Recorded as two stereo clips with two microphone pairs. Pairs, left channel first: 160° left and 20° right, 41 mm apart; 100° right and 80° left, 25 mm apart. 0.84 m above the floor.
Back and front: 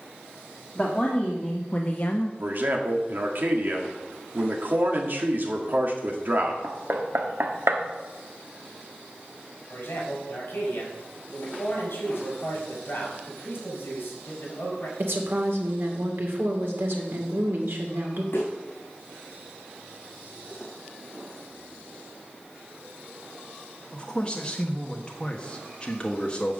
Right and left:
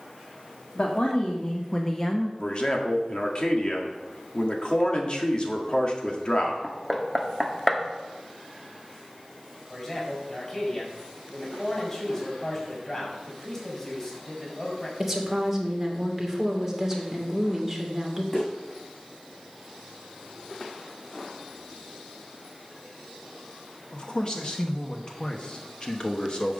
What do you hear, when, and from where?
0.8 s a woman speaking: 130° right, 1.7 m; by 2.3 s 170° left, 0.8 m
2.4 s a man speaking: 50° right, 1.8 m
6.6 s knocking: 20° right, 1.2 m
9.7 s a man speaking: 165° right, 5 m
15.0 s a woman speaking: 5° left, 2.5 m
18.3 s footsteps: 175° right, 3.5 m
23.9 s a man speaking: 140° right, 1.1 m